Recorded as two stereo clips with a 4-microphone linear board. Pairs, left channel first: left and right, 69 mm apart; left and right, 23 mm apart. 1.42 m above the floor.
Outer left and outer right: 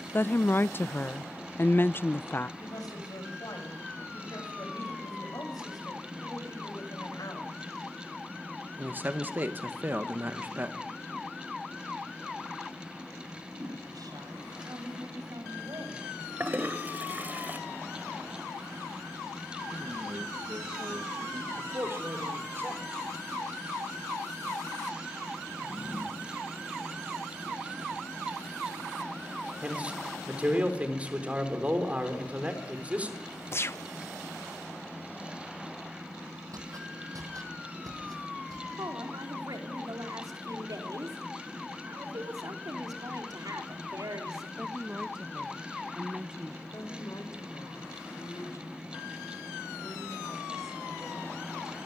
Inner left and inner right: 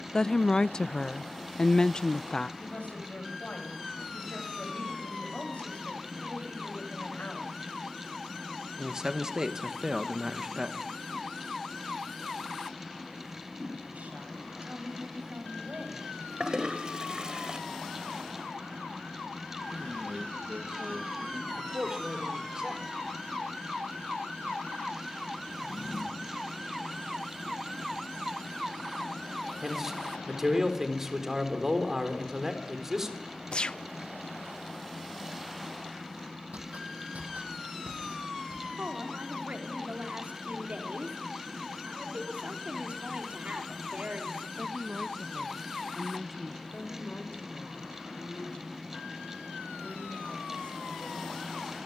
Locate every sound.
0.1 s a woman speaking: 35° left (ahead or behind), 0.5 m
2.6 s a woman speaking: 85° left, 9.5 m
8.8 s a man speaking: 30° right (ahead or behind), 1.1 m
13.5 s a woman speaking: 85° right, 7.5 m
16.4 s a toilet flushing: 30° right (ahead or behind), 2.5 m
19.7 s a man speaking: 65° right (ahead or behind), 2 m
21.5 s a man speaking: 40° right (ahead or behind), 5 m
25.5 s a drawer: 20° right (ahead or behind), 5.5 m
29.6 s a man speaking: 20° right (ahead or behind), 4 m
33.5 s a gunshot: 40° left (ahead or behind), 0.7 m
36.5 s footsteps: 65° right (ahead or behind), 3.5 m; by 38.6 s 70° right (ahead or behind), 4.5 m
38.7 s a woman speaking: 75° right (ahead or behind), 3.5 m
44.6 s a woman speaking: 15° right (ahead or behind), 0.9 m
46.7 s a woman speaking: 55° left (ahead or behind), 4.5 m